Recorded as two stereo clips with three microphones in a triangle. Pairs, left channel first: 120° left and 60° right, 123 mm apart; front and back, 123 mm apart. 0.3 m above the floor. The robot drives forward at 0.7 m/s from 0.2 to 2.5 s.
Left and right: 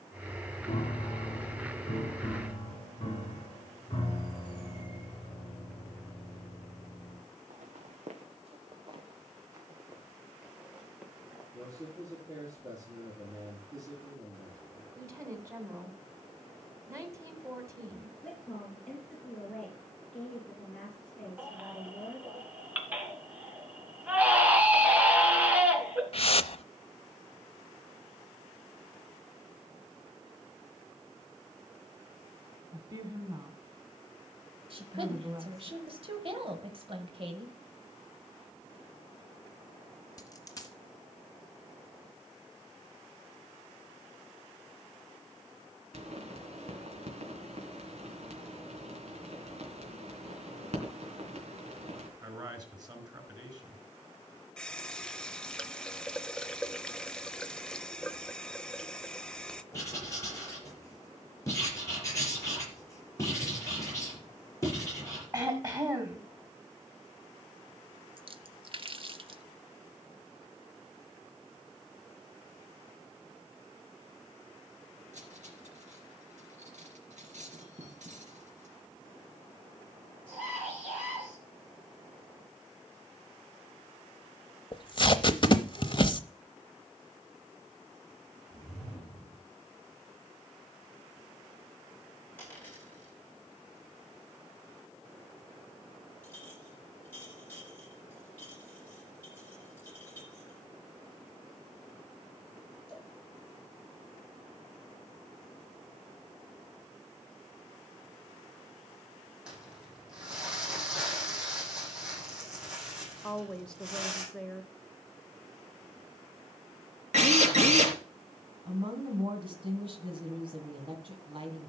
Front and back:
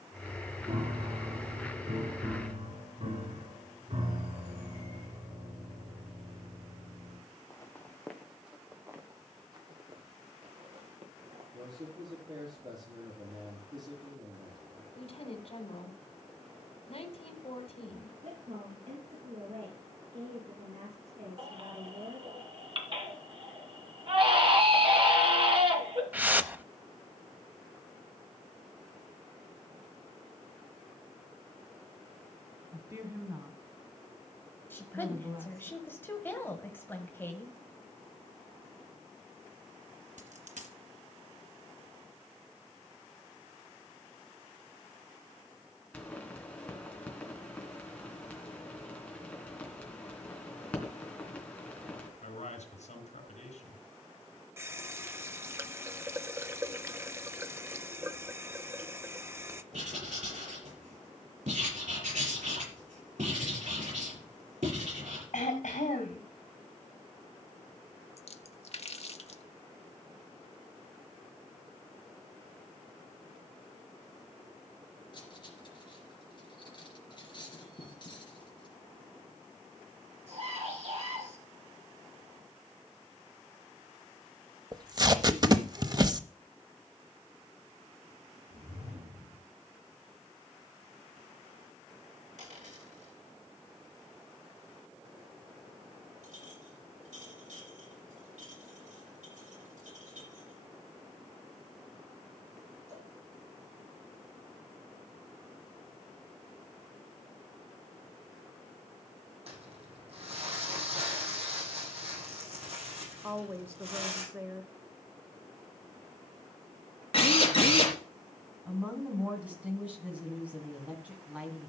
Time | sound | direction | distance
0.7 | a piano | 150° left | 1.7 m
7.5 | footsteps | 70° right | 2 m
11.5 | a man speaking | 125° right | 4 m
14.9 | a woman speaking | straight ahead | 2.5 m
18.2 | a woman speaking | 160° right | 5 m
21.4 | a baby crying | 135° right | 2.5 m
26.1 | a whoosh | 110° left | 0.5 m
32.7 | a woman speaking | 115° right | 2.5 m
34.7 | a woman speaking | 70° right | 1.7 m
40.2 | a dropped coin | 175° left | 1.7 m
45.9 | a pop | 80° right | 3 m
52.2 | a man speaking | 5° right | 3.5 m
54.6 | a running tap | 170° right | 0.8 m
59.7 | writing | 175° right | 7 m
65.3 | throat clearing | 5° right | 3.5 m
68.2 | a splash | 20° right | 0.8 m
75.1 | cutlery clinking | 50° right | 3 m
80.3 | a scream | 160° right | 5.5 m
84.7 | tape being pulled | 145° left | 0.8 m
88.5 | a whoosh | 165° left | 7 m
92.4 | a dropped coin | 165° right | 9 m
96.2 | a clink | 170° right | 9 m
102.9 | a cowbell | 170° left | 8 m
109.5 | crumpling | 145° right | 4 m
113.2 | a woman speaking | 170° right | 0.9 m
117.1 | a drill | 40° right | 4 m
118.7 | a woman speaking | 100° right | 3 m